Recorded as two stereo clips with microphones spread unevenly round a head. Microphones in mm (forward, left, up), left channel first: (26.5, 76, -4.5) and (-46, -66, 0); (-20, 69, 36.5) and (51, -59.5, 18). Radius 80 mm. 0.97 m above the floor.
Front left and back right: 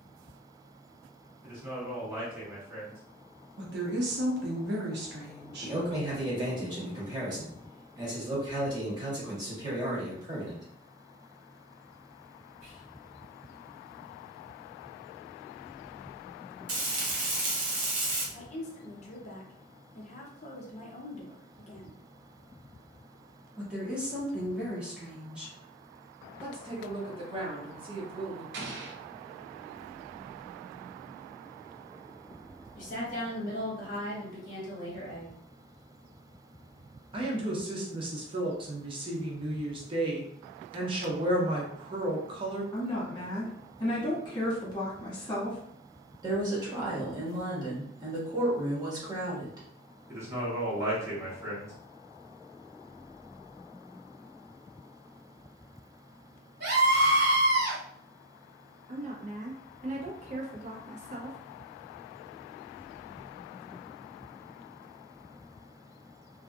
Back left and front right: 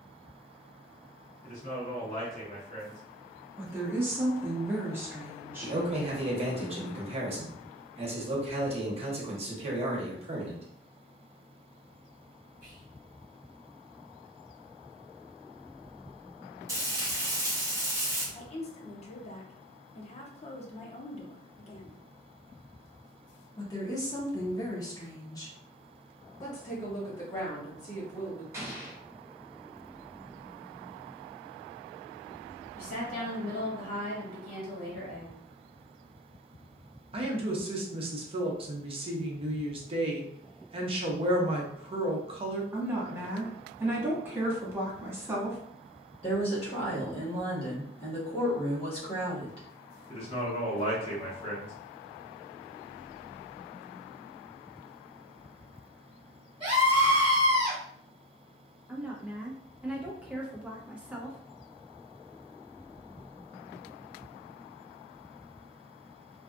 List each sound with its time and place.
1.4 s a man speaking: 165° left, 1.8 m
3.6 s a woman speaking: 135° right, 0.9 m
5.6 s a man speaking: 55° right, 1.0 m
12.6 s whispering: 100° right, 1.1 m
16.7 s frying: 135° right, 0.9 m
18.4 s a woman speaking: 85° left, 0.7 m
23.6 s a woman speaking: 165° left, 0.8 m
26.4 s a woman speaking: 175° right, 1.4 m
28.5 s an explosion: 135° right, 0.6 m
32.8 s a woman speaking: 100° left, 1.4 m
37.1 s a woman speaking: 70° right, 0.7 m
42.7 s a woman speaking: 5° left, 1.0 m
46.2 s a woman speaking: 175° left, 1.3 m
50.1 s a man speaking: 170° left, 1.2 m
56.6 s a scream: 110° right, 1.5 m
58.9 s a woman speaking: 130° right, 0.7 m